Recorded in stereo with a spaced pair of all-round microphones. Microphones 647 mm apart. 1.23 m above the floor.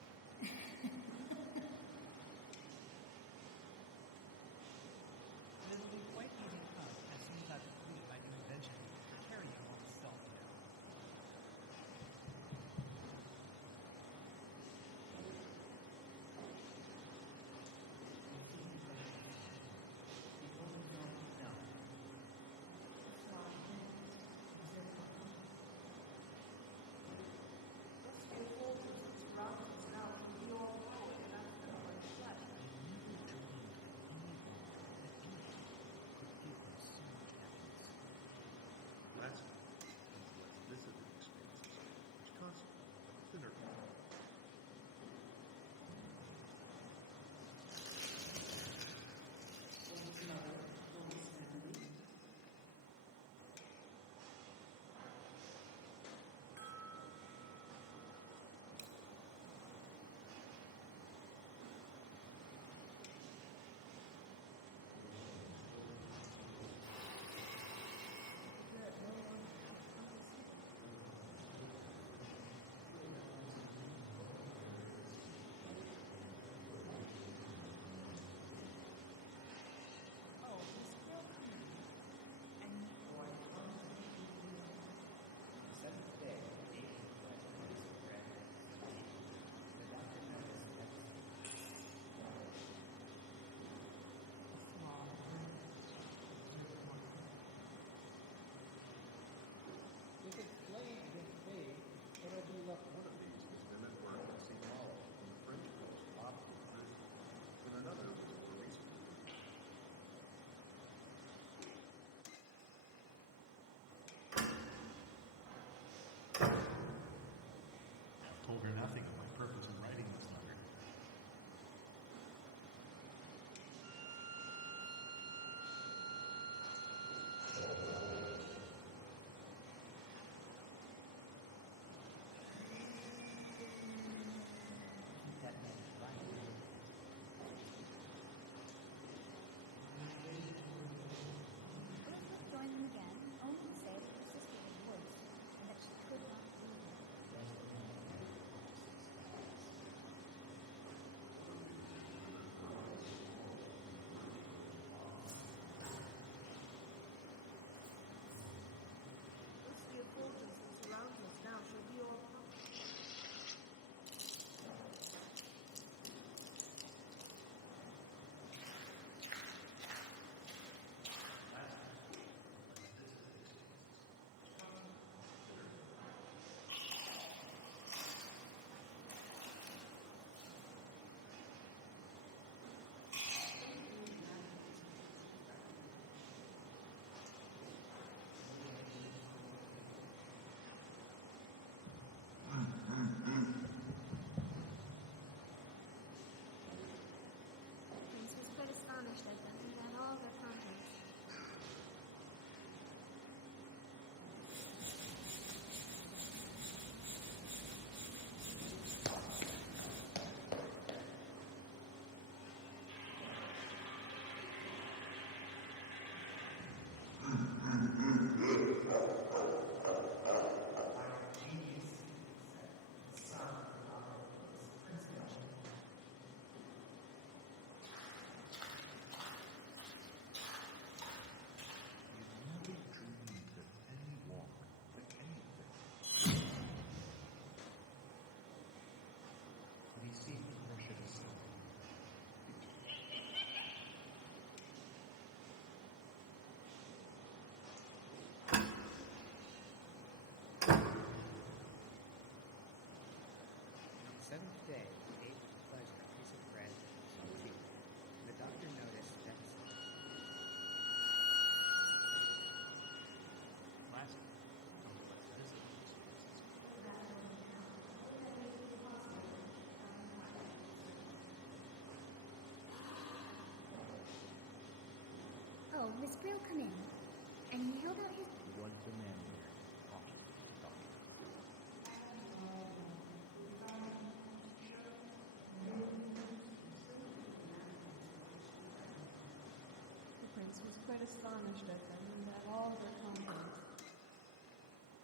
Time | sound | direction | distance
0.4 | a giggle | 25° left (ahead or behind) | 1.0 m
5.6 | a man speaking | 40° right (ahead or behind) | 0.7 m
12.0 | knocking | 30° left (ahead or behind) | 0.8 m
18.2 | a man speaking | centre (ahead or behind) | 3 m
23.1 | a woman speaking | 75° right (ahead or behind) | 1.8 m
28.0 | a woman speaking | 45° right (ahead or behind) | 1.9 m
32.6 | a man speaking | 25° left (ahead or behind) | 0.6 m
39.1 | a man speaking | 20° right (ahead or behind) | 0.7 m
45.9 | tape being pulled | 75° left (ahead or behind) | 3 m
49.9 | a woman speaking | 10° right (ahead or behind) | 2.5 m
56.6 | a chime | 15° right (ahead or behind) | 2 m
58.8 | a dropped coin | 30° right (ahead or behind) | 0.6 m
64.9 | a man speaking | 75° left (ahead or behind) | 5.5 m
66.8 | a blender | 5° left (ahead or behind) | 6 m
68.4 | a woman speaking | 60° right (ahead or behind) | 1.5 m
70.8 | a man speaking | 20° left (ahead or behind) | 3.5 m
74.0 | a man speaking | 30° left (ahead or behind) | 4 m
80.4 | a woman speaking | 50° left (ahead or behind) | 0.8 m
83.0 | a man speaking | 50° left (ahead or behind) | 3 m
85.5 | a man speaking | 10° right (ahead or behind) | 2 m
91.4 | keys jangling | 55° left (ahead or behind) | 4.5 m
94.5 | a woman speaking | 35° right (ahead or behind) | 1.3 m
100.2 | a woman speaking | 10° right (ahead or behind) | 1.0 m
102.9 | a man speaking | 55° right (ahead or behind) | 1.4 m
109.3 | tapping | 15° left (ahead or behind) | 6 m
114.3 | a door slam | 60° right (ahead or behind) | 1.1 m
118.2 | a man speaking | 35° right (ahead or behind) | 0.9 m
123.8 | a violin | 60° right (ahead or behind) | 1.6 m
127.4 | a man speaking | 15° right (ahead or behind) | 6.5 m
132.3 | a blender | 45° right (ahead or behind) | 5 m
135.1 | a man speaking | 50° left (ahead or behind) | 1.3 m
139.7 | a man speaking | 15° right (ahead or behind) | 4 m
142.1 | a woman speaking | 50° right (ahead or behind) | 0.8 m
147.1 | a man speaking | 65° right (ahead or behind) | 4 m
151.3 | a man speaking | 60° left (ahead or behind) | 3.5 m
155.2 | a cupboard door | 50° left (ahead or behind) | 6 m
159.6 | a woman speaking | 20° left (ahead or behind) | 0.8 m
162.5 | tearing paper | 55° left (ahead or behind) | 0.6 m
164.1 | chewing | 35° left (ahead or behind) | 1.1 m
168.5 | footsteps | 15° left (ahead or behind) | 1.9 m
171.5 | a man speaking | 45° left (ahead or behind) | 3.5 m
176.7 | chewing | 60° right (ahead or behind) | 4 m
183.6 | a woman speaking | 85° left | 2.5 m
188.4 | a man speaking | 50° left (ahead or behind) | 3 m
191.9 | laughter | 30° right (ahead or behind) | 0.9 m
193.6 | knocking | centre (ahead or behind) | 1.1 m
198.0 | a woman speaking | 25° left (ahead or behind) | 0.6 m
201.3 | a cough | 5° right (ahead or behind) | 4.5 m
204.2 | a whoosh | 15° right (ahead or behind) | 1.3 m
209.1 | running footsteps | 15° left (ahead or behind) | 1.2 m
212.9 | typing on a keyboard | 20° right (ahead or behind) | 6.5 m
216.6 | laughter | 30° right (ahead or behind) | 2.5 m
220.9 | a man speaking | 40° left (ahead or behind) | 5.5 m
227.8 | footsteps | 65° left (ahead or behind) | 2.5 m
232.1 | a man speaking | 5° right (ahead or behind) | 1.1 m
236.0 | a thud | 20° left (ahead or behind) | 1.2 m
239.9 | a man speaking | 15° left (ahead or behind) | 1.9 m
242.6 | laughter | 45° left (ahead or behind) | 1.6 m
248.5 | a door slam | 45° right (ahead or behind) | 0.6 m
254.0 | a man speaking | 15° left (ahead or behind) | 0.5 m
259.7 | a violin | 75° left (ahead or behind) | 1.4 m
263.9 | a man speaking | 35° right (ahead or behind) | 0.6 m
266.5 | a woman speaking | 30° right (ahead or behind) | 6.5 m
272.7 | a gasp | 70° left (ahead or behind) | 1.0 m
275.7 | a woman speaking | 15° right (ahead or behind) | 0.5 m
278.4 | a man speaking | centre (ahead or behind) | 0.5 m
281.6 | a woman speaking | 25° right (ahead or behind) | 3.5 m
286.9 | a woman speaking | 90° left | 4.5 m
290.2 | a woman speaking | 40° right (ahead or behind) | 0.5 m
293.3 | a clap | 30° right (ahead or behind) | 6 m